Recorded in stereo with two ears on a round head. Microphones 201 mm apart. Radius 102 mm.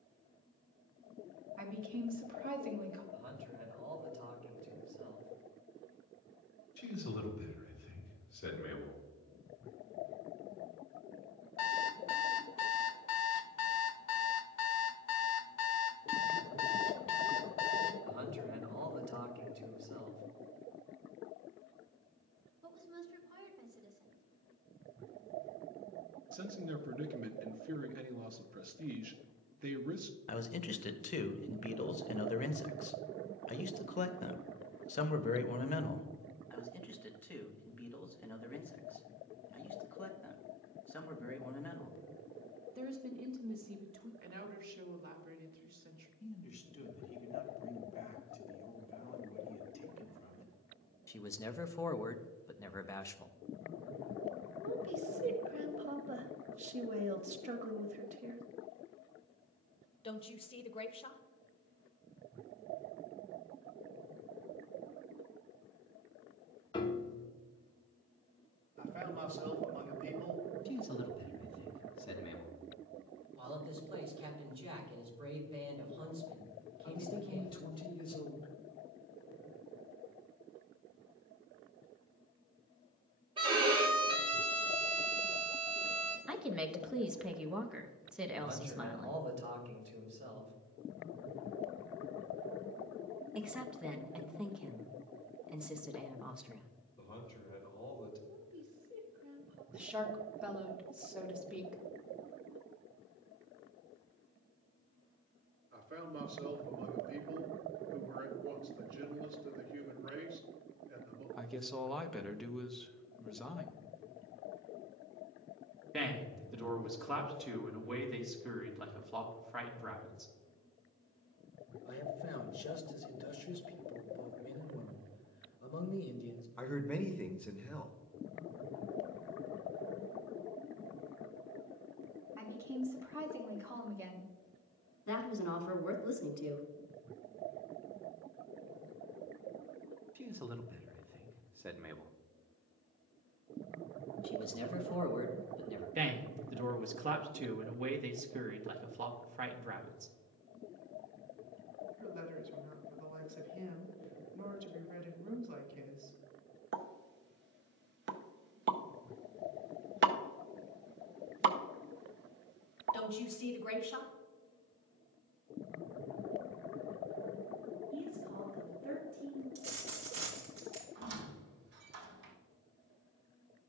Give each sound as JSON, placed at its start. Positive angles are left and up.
{"t": 1.6, "sound": "a woman speaking", "side_deg": -40, "distance_m": 1.6}
{"t": 3.1, "sound": "a man speaking", "side_deg": -35, "distance_m": 3.0}
{"t": 6.8, "sound": "a man speaking", "side_deg": 50, "distance_m": 2.5}
{"t": 11.6, "sound": "an alarm clock", "side_deg": 90, "distance_m": 0.9}
{"t": 18.1, "sound": "a man speaking", "side_deg": -50, "distance_m": 1.9}
{"t": 22.6, "sound": "a woman speaking", "side_deg": -20, "distance_m": 1.7}
{"t": 26.3, "sound": "a man speaking", "side_deg": -35, "distance_m": 0.5}
{"t": 30.3, "sound": "a man speaking", "side_deg": 30, "distance_m": 0.6}
{"t": 36.5, "sound": "a man speaking", "side_deg": 10, "distance_m": 1.1}
{"t": 42.8, "sound": "a woman speaking", "side_deg": -25, "distance_m": 0.9}
{"t": 44.2, "sound": "a woman speaking", "side_deg": -40, "distance_m": 1.3}
{"t": 46.2, "sound": "a man speaking", "side_deg": 30, "distance_m": 0.9}
{"t": 51.1, "sound": "a man speaking", "side_deg": 15, "distance_m": 0.5}
{"t": 54.6, "sound": "a woman speaking", "side_deg": -30, "distance_m": 0.9}
{"t": 60.0, "sound": "a woman speaking", "side_deg": 25, "distance_m": 0.6}
{"t": 66.7, "sound": "a piano", "side_deg": 20, "distance_m": 0.8}
{"t": 68.8, "sound": "a man speaking", "side_deg": -35, "distance_m": 2.5}
{"t": 70.7, "sound": "a man speaking", "side_deg": 25, "distance_m": 1.1}
{"t": 73.3, "sound": "a man speaking", "side_deg": -25, "distance_m": 3.5}
{"t": 76.8, "sound": "a man speaking", "side_deg": 20, "distance_m": 1.5}
{"t": 83.4, "sound": "a violin", "side_deg": -25, "distance_m": 1.5}
{"t": 86.3, "sound": "a woman speaking", "side_deg": -5, "distance_m": 0.7}
{"t": 88.3, "sound": "a man speaking", "side_deg": -35, "distance_m": 3.0}
{"t": 93.3, "sound": "a woman speaking", "side_deg": -5, "distance_m": 0.7}
{"t": 97.0, "sound": "a man speaking", "side_deg": 20, "distance_m": 2.5}
{"t": 98.3, "sound": "a woman speaking", "side_deg": -55, "distance_m": 1.3}
{"t": 99.7, "sound": "a woman speaking", "side_deg": -5, "distance_m": 1.6}
{"t": 105.7, "sound": "a man speaking", "side_deg": -50, "distance_m": 2.5}
{"t": 111.4, "sound": "a woman speaking", "side_deg": 0, "distance_m": 0.7}
{"t": 115.9, "sound": "a man speaking", "side_deg": 0, "distance_m": 1.4}
{"t": 121.8, "sound": "a man speaking", "side_deg": 50, "distance_m": 0.8}
{"t": 126.6, "sound": "a man speaking", "side_deg": 5, "distance_m": 0.6}
{"t": 132.4, "sound": "a woman speaking", "side_deg": -15, "distance_m": 2.0}
{"t": 135.1, "sound": "a woman speaking", "side_deg": 75, "distance_m": 2.0}
{"t": 140.2, "sound": "a man speaking", "side_deg": -10, "distance_m": 0.5}
{"t": 144.2, "sound": "a man speaking", "side_deg": 25, "distance_m": 0.8}
{"t": 145.9, "sound": "a man speaking", "side_deg": -35, "distance_m": 0.9}
{"t": 152.0, "sound": "a woman speaking", "side_deg": -35, "distance_m": 1.4}
{"t": 156.7, "sound": "a pop", "side_deg": -50, "distance_m": 0.6}
{"t": 162.9, "sound": "a woman speaking", "side_deg": 65, "distance_m": 2.5}
{"t": 167.9, "sound": "a woman speaking", "side_deg": -40, "distance_m": 3.0}
{"t": 169.6, "sound": "a dropped coin", "side_deg": -30, "distance_m": 2.0}
{"t": 170.9, "sound": "a squeak", "side_deg": -55, "distance_m": 1.3}